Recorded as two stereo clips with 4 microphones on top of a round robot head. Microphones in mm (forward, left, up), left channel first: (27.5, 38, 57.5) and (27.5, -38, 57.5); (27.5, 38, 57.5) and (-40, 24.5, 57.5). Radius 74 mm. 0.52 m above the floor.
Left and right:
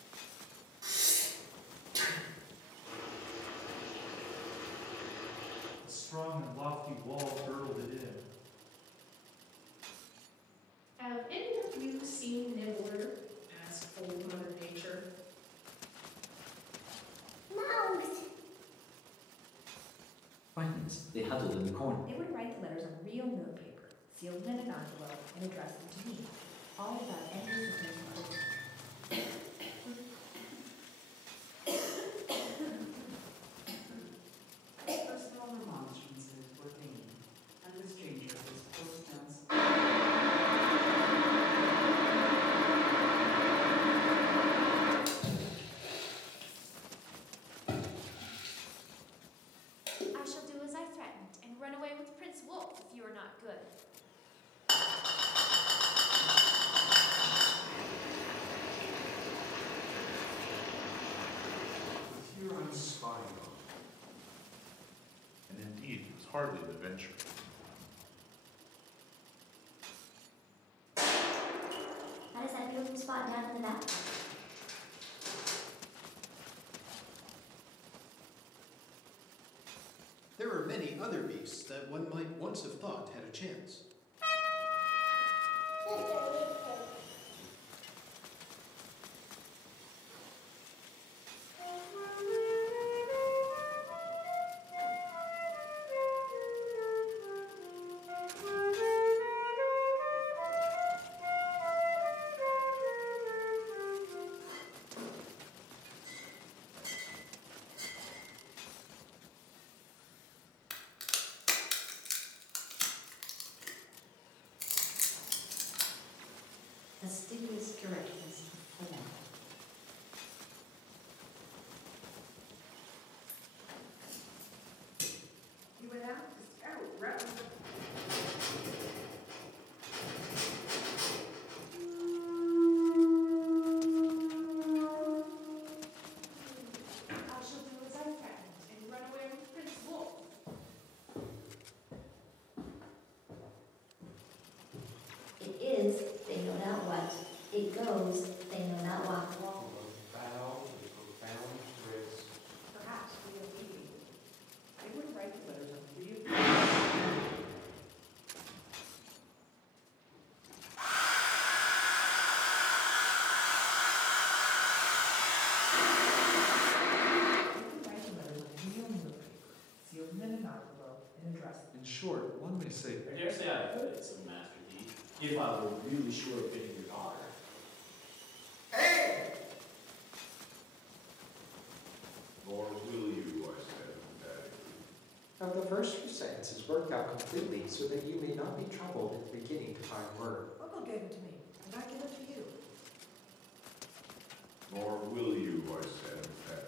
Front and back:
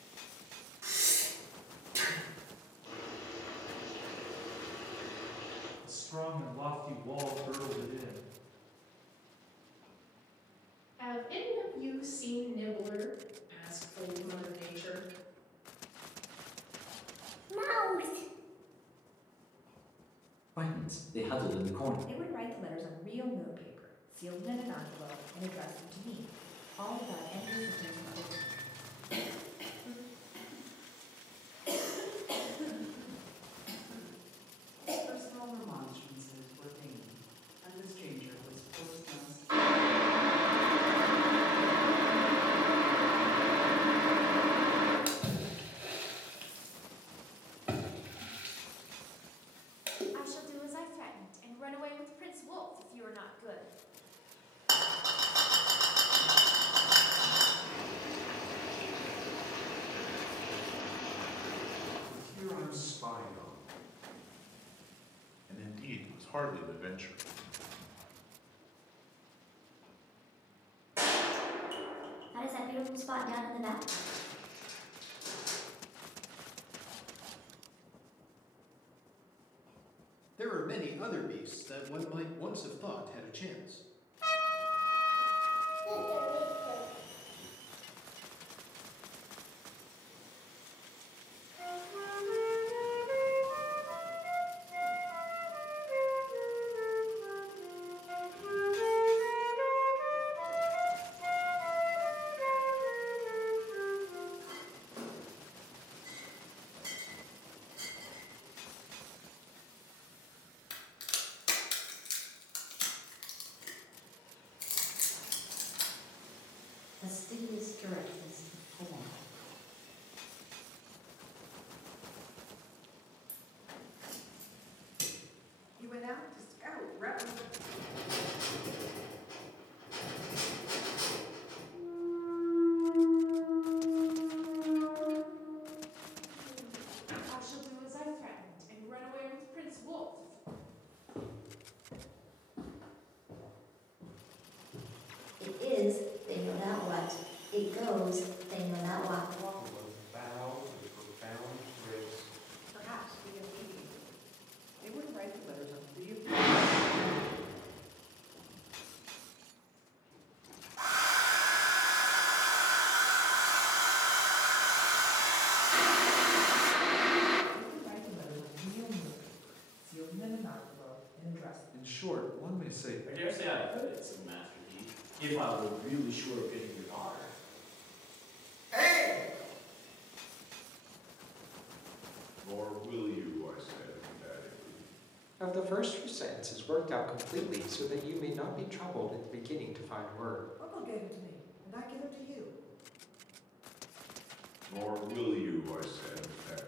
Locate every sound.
0.8 s breathing: 120° right, 0.6 m
2.9 s boiling: 35° left, 1.8 m
5.8 s a man speaking: 160° right, 1.8 m
11.0 s a woman speaking: 20° right, 1.5 m
17.5 s a child speaking: 130° left, 0.8 m
20.6 s a man speaking: 35° left, 0.7 m
22.1 s a woman speaking: 30° right, 0.7 m
27.3 s a microwave: 145° right, 0.9 m
29.1 s a cough: 30° right, 1.0 m
35.1 s a woman speaking: 55° left, 1.5 m
39.5 s boiling: 135° right, 1.6 m
45.1 s a splash: 125° left, 0.6 m
50.1 s a woman speaking: 10° right, 0.8 m
54.7 s a rattle: 165° left, 0.6 m
57.6 s boiling: 40° left, 0.6 m
62.1 s a man speaking: 125° right, 1.4 m
65.5 s a man speaking: 35° right, 0.7 m
71.0 s a gunshot: 125° right, 1.2 m
72.3 s a woman speaking: 115° right, 0.7 m
73.9 s a cupboard door: 10° left, 0.7 m
80.4 s a man speaking: 5° right, 0.8 m
84.2 s a trumpet: 30° left, 0.9 m
85.8 s a child speaking: 5° left, 1.1 m
91.6 s a flute: 130° left, 0.7 m
98.1 s a flute: 75° right, 0.5 m
104.4 s a clink: 130° right, 1.1 m
110.7 s a crack: 5° left, 0.5 m
117.0 s a woman speaking: 5° right, 1.6 m
123.3 s scissors: 150° right, 1.6 m
125.8 s a woman speaking: 90° left, 1.1 m
127.5 s breathing: 30° left, 1.7 m
131.7 s a clunk: 5° right, 2.0 m
137.3 s a woman speaking: 155° right, 0.8 m
140.5 s footsteps: 155° left, 0.8 m; by 145.1 s 5° left, 2 m
145.4 s a woman speaking: 160° left, 1.2 m
149.3 s a man speaking: 90° right, 1.2 m
152.7 s a woman speaking: 65° right, 1.1 m
154.8 s a woman speaking: 145° left, 0.8 m
156.2 s a whoosh: 25° left, 1.6 m
160.8 s a hair dryer: 170° left, 0.6 m
165.7 s boiling: 105° left, 0.5 m
167.5 s a woman speaking: 10° left, 1.5 m
171.7 s a man speaking: 35° left, 0.7 m
173.1 s a man speaking: 115° right, 1.5 m
178.7 s a shout: 150° left, 1.4 m
182.4 s a man speaking: 75° right, 1.1 m
185.4 s a man speaking: 95° left, 0.9 m
190.6 s a man speaking: 5° right, 0.9 m
194.7 s a man speaking: 90° right, 1.0 m